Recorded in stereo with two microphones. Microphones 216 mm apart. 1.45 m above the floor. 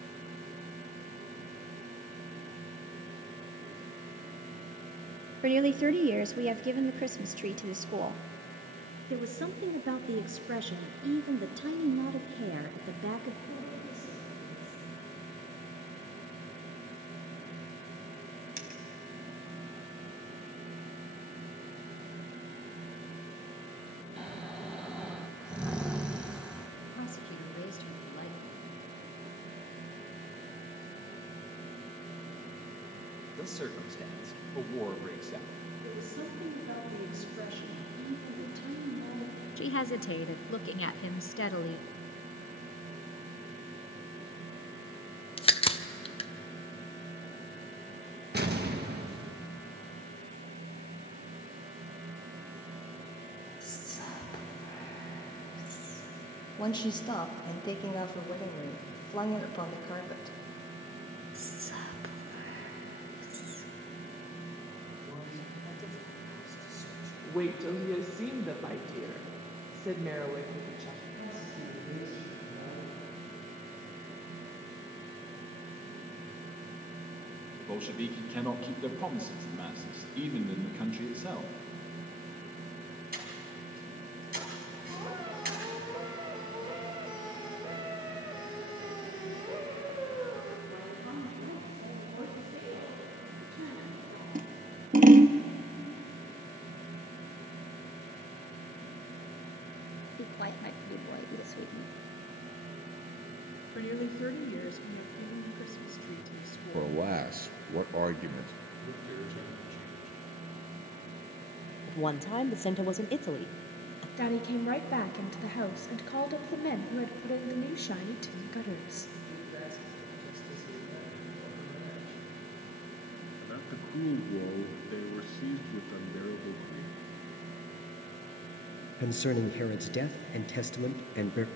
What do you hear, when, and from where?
5.4 s a woman speaking: 40° right (ahead or behind), 0.6 m
9.1 s a woman speaking: 65° right (ahead or behind), 0.8 m
13.5 s a woman speaking: 20° right (ahead or behind), 5 m
18.6 s a dropped coin: 40° right (ahead or behind), 2.5 m
24.2 s snoring: 5° right (ahead or behind), 1.2 m
26.9 s a woman speaking: 65° left (ahead or behind), 1.6 m
33.4 s a man speaking: centre (ahead or behind), 2 m
35.8 s a woman speaking: 65° right (ahead or behind), 3 m
39.6 s a woman speaking: 70° left (ahead or behind), 0.7 m
45.4 s a crack: 25° left (ahead or behind), 0.7 m
48.3 s an explosion: 50° right (ahead or behind), 1.5 m
53.6 s whispering: 20° left (ahead or behind), 6 m
56.6 s a woman speaking: 20° left (ahead or behind), 1.6 m
61.3 s whispering: 70° right (ahead or behind), 1.5 m
65.1 s a man speaking: 20° right (ahead or behind), 5.5 m
67.2 s a woman speaking: 5° right (ahead or behind), 1.6 m
71.1 s a woman speaking: 90° right, 8.5 m
77.6 s a man speaking: 5° right (ahead or behind), 2 m
83.1 s breathing: 45° right (ahead or behind), 4.5 m
84.9 s a squeak: 20° right (ahead or behind), 4 m
90.7 s a woman speaking: 90° right, 3.5 m
94.3 s scissors: 40° right (ahead or behind), 0.9 m
100.2 s a woman speaking: 50° left (ahead or behind), 0.6 m
103.8 s a woman speaking: 65° left (ahead or behind), 1.5 m
106.7 s a man speaking: 45° right (ahead or behind), 0.6 m
108.8 s a man speaking: 50° right (ahead or behind), 5 m
111.9 s a woman speaking: 30° left (ahead or behind), 0.6 m
114.2 s a woman speaking: 50° left (ahead or behind), 1.2 m
119.3 s a man speaking: 25° right (ahead or behind), 6 m
123.4 s a man speaking: 80° left, 1.3 m
129.0 s a man speaking: 60° left (ahead or behind), 0.8 m